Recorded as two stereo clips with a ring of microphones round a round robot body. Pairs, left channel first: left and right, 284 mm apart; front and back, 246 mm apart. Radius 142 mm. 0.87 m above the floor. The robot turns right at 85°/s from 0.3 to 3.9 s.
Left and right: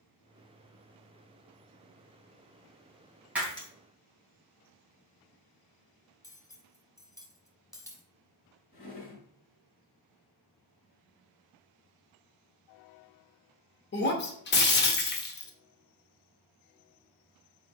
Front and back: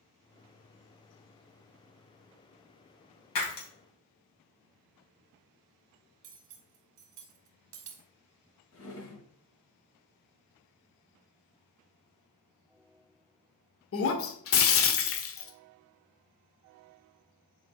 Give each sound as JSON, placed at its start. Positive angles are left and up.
{"t": 3.4, "sound": "breaking glass", "azimuth_deg": -5, "distance_m": 2.5}
{"t": 6.2, "sound": "cutlery clinking", "azimuth_deg": 170, "distance_m": 1.2}
{"t": 8.7, "sound": "a drawer", "azimuth_deg": 30, "distance_m": 3.0}
{"t": 13.9, "sound": "breaking glass", "azimuth_deg": 35, "distance_m": 1.1}